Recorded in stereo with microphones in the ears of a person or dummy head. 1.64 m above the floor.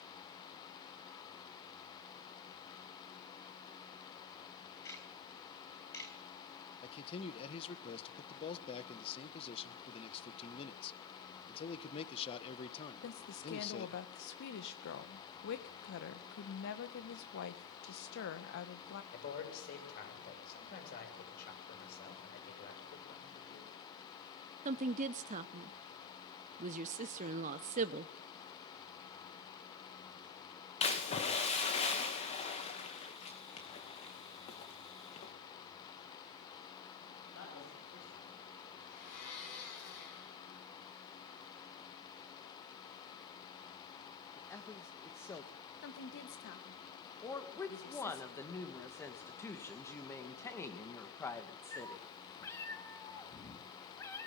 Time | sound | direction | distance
4.8 | ticking | 15° left (ahead or behind) | 2.5 m
6.8 | a man speaking | 30° left (ahead or behind) | 1.3 m
13.0 | a woman speaking | 60° left (ahead or behind) | 1.5 m
19.1 | a man speaking | 55° left (ahead or behind) | 6.5 m
24.6 | a woman speaking | 45° right (ahead or behind) | 0.8 m
30.8 | a splash | 35° left (ahead or behind) | 2.5 m
37.4 | a man speaking | 85° left | 8 m
38.8 | a blender | 75° left (ahead or behind) | 7 m
44.4 | a man speaking | 15° left (ahead or behind) | 1.7 m
45.8 | a woman speaking | 60° left (ahead or behind) | 1.8 m
47.2 | a woman speaking | 10° left (ahead or behind) | 2 m
51.7 | a cat meowing | 15° left (ahead or behind) | 1.6 m